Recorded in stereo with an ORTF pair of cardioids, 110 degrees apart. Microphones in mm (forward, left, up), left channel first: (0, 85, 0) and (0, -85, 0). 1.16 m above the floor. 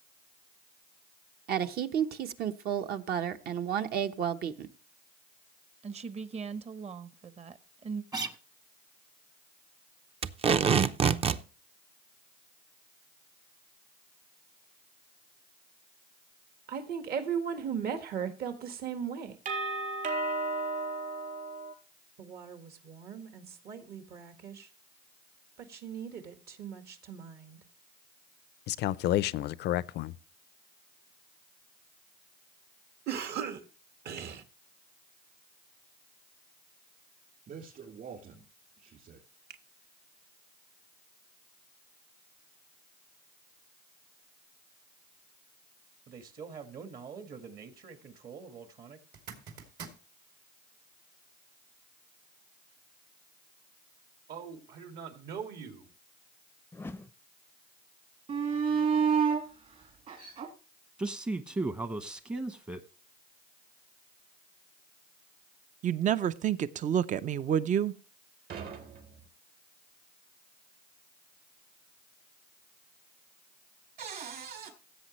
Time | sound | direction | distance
1.5 | a woman speaking | 60° right | 1.1 m
5.8 | a woman speaking | 35° right | 1.0 m
8.1 | a guitar | 20° right | 0.9 m
10.2 | tape being pulled | 35° right | 0.6 m
16.7 | a woman speaking | 60° right | 1.5 m
19.4 | a doorbell | 50° right | 3.5 m
22.2 | a woman speaking | 65° right | 1.7 m
28.7 | a man speaking | 70° left | 0.5 m
33.1 | a cough | 65° right | 1.6 m
37.5 | a man speaking | 55° right | 4 m
39.5 | a finger snap | 65° right | 1.0 m
46.1 | a man speaking | 55° right | 1.6 m
49.1 | a zipper | 70° right | 2.5 m
54.3 | a man speaking | 70° right | 2.5 m
56.7 | a whoosh | 10° left | 0.5 m
58.3 | a shout | 50° right | 2.5 m
61.0 | a man speaking | 20° right | 0.9 m
65.8 | a woman speaking | 45° right | 0.5 m
68.5 | dishes clattering | 70° right | 3.5 m
74.0 | a cupboard door | 60° right | 4 m